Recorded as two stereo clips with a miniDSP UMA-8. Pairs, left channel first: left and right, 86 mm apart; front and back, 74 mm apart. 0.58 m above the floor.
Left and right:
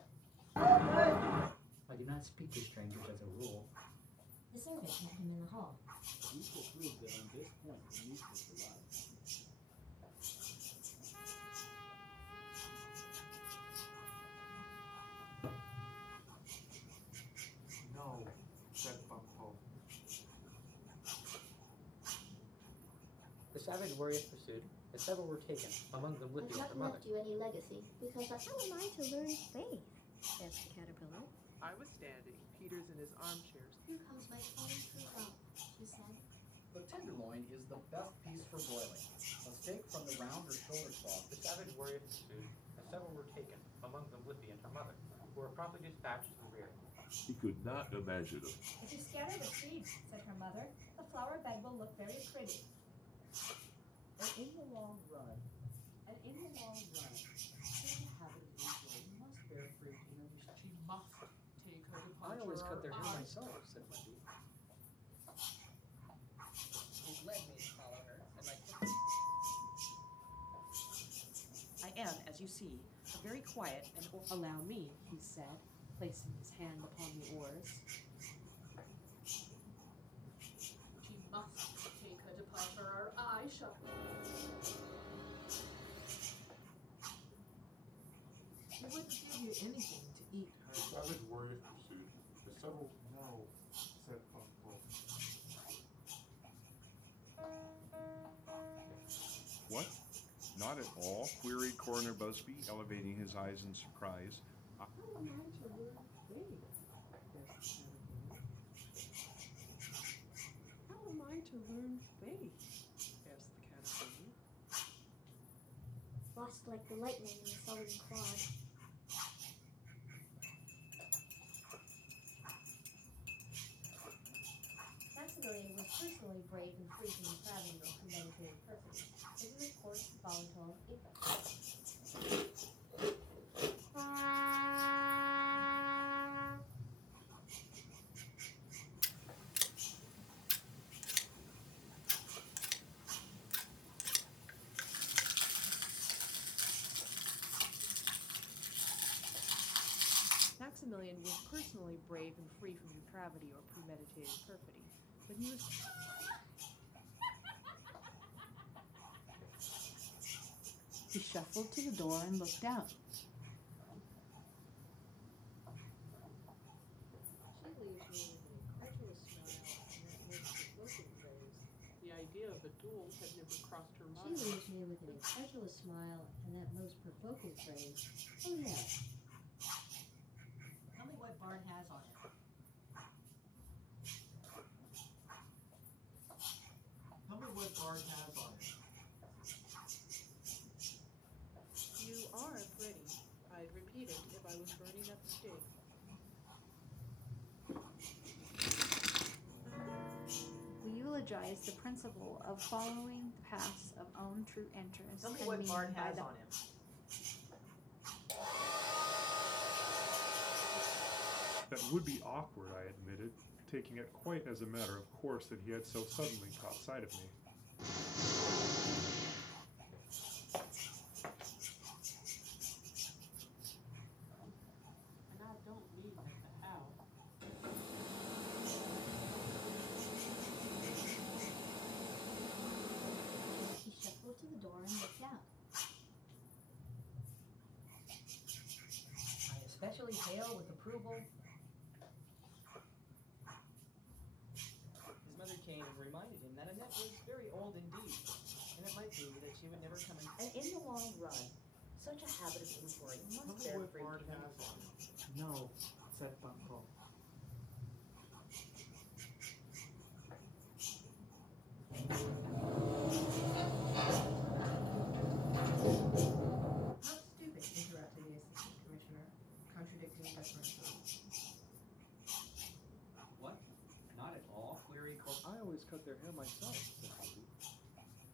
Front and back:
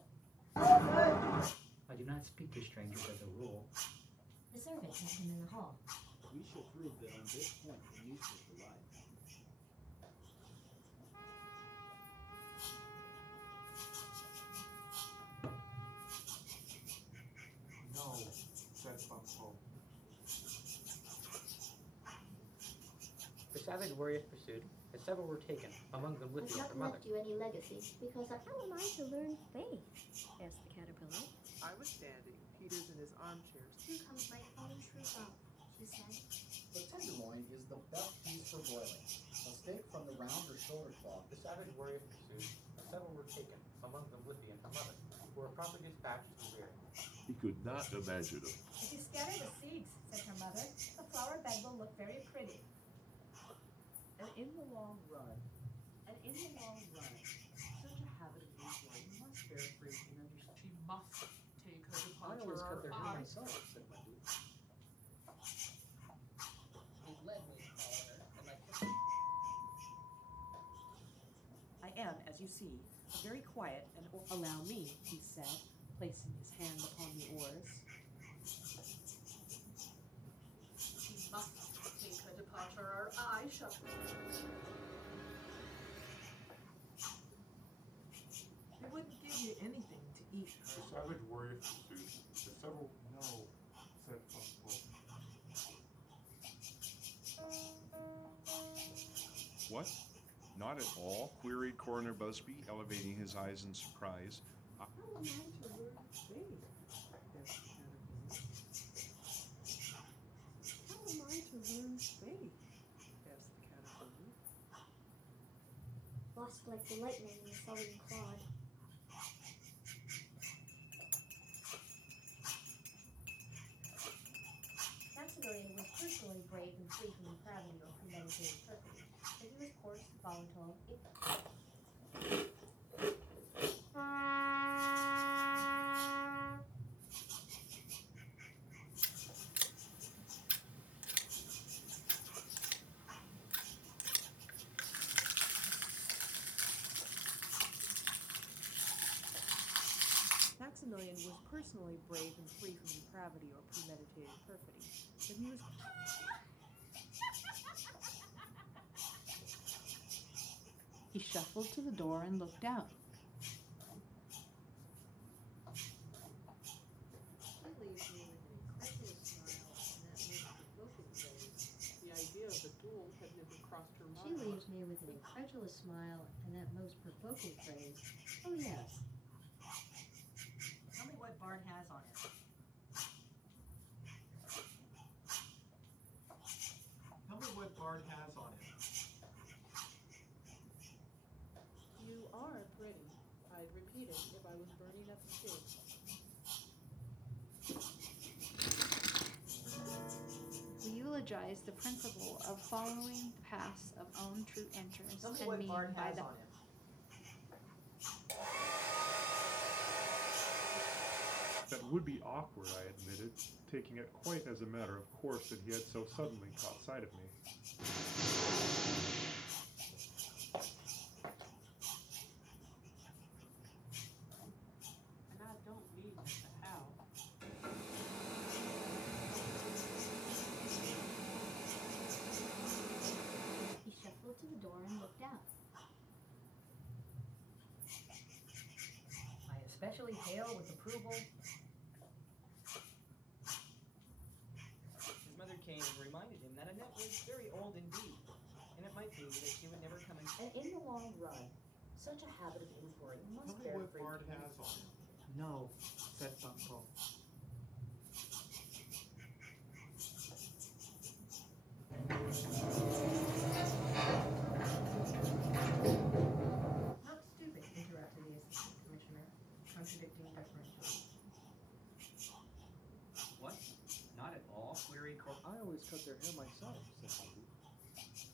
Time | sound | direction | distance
0.6 | a shout | 30° right | 1.6 m
1.9 | a man speaking | 110° right | 2.5 m
4.5 | a woman speaking | 80° right | 4 m
6.3 | a man speaking | 100° right | 4.5 m
11.1 | a trumpet | 5° left | 1.8 m
15.2 | a cupboard door | 95° right | 2.5 m
17.8 | a man speaking | 155° right | 3 m
23.5 | a man speaking | 105° right | 1.8 m
26.4 | a woman speaking | 70° right | 1.9 m
28.5 | a woman speaking | 135° left | 0.7 m
31.6 | a woman speaking | 150° right | 0.7 m
33.9 | a woman speaking | 55° right | 4.5 m
36.7 | a man speaking | 160° right | 2.5 m
41.3 | a man speaking | 160° right | 2.5 m
47.3 | a man speaking | 110° left | 0.8 m
48.8 | a woman speaking | 120° right | 3.5 m
54.2 | a woman speaking | 85° right | 5.5 m
56.1 | a woman speaking | 110° right | 6.5 m
60.6 | a woman speaking | 95° right | 5 m
62.2 | a man speaking | 5° left | 1.7 m
67.0 | a man speaking | straight behind | 2.5 m
68.8 | a guitar | 135° right | 1.0 m
71.8 | a man speaking | 10° left | 1.0 m
74.3 | a woman speaking | 50° right | 0.9 m
81.0 | a woman speaking | 110° right | 6.5 m
83.8 | a chime | 85° right | 6 m
88.8 | a woman speaking | 115° right | 4 m
90.8 | a man speaking | 60° right | 3.5 m
93.0 | a man speaking | 55° right | 3.5 m
97.4 | a piano | 140° right | 2 m
99.7 | a man speaking | 85° left | 0.6 m
105.0 | a woman speaking | 90° right | 4 m
110.9 | a woman speaking | 165° left | 0.9 m
116.4 | a woman speaking | 150° right | 1.7 m
120.4 | cutlery clinking | 105° right | 4.5 m
125.2 | a woman speaking | 55° right | 4 m
131.2 | chewing | 120° right | 1.3 m
133.9 | a trumpet | 60° right | 1.9 m
139.0 | scissors | 170° right | 1.3 m
144.8 | a crack | 115° right | 3.5 m
150.6 | a woman speaking | 160° left | 0.7 m
155.8 | laughter | 75° right | 4.5 m
161.1 | a woman speaking | 60° left | 0.9 m
167.5 | a woman speaking | 105° right | 6.5 m
172.0 | a woman speaking | 25° left | 1.5 m
174.2 | a woman speaking | 85° right | 4 m
181.0 | a man speaking | 65° right | 6 m
187.3 | a man speaking | 65° right | 6 m
192.0 | a woman speaking | 5° left | 1.9 m
197.7 | crumpling | 5° right | 1.6 m
199.5 | a piano | 15° right | 1.7 m
200.8 | a woman speaking | 70° left | 1.0 m
205.2 | a man speaking | 165° right | 3 m
208.3 | a hair dryer | 120° right | 4.5 m
211.7 | a man speaking | 170° right | 0.8 m
217.8 | an explosion | 80° right | 1.1 m
220.5 | footsteps | 170° right | 2.5 m
225.3 | a woman speaking | 55° right | 4.5 m
227.4 | a hair dryer | 85° right | 4.5 m
233.8 | a woman speaking | 115° right | 4.5 m
239.5 | a man speaking | 115° right | 3.5 m
245.2 | a man speaking | 60° right | 2.5 m
250.4 | a woman speaking | 155° right | 2 m
253.4 | a man speaking | 90° right | 3.5 m
255.3 | a man speaking | 100° right | 1.9 m
261.9 | a sliding door | 95° right | 3.5 m
267.0 | a woman speaking | 45° right | 3 m
273.4 | a man speaking | 70° right | 5 m
275.4 | a man speaking | 35° left | 0.8 m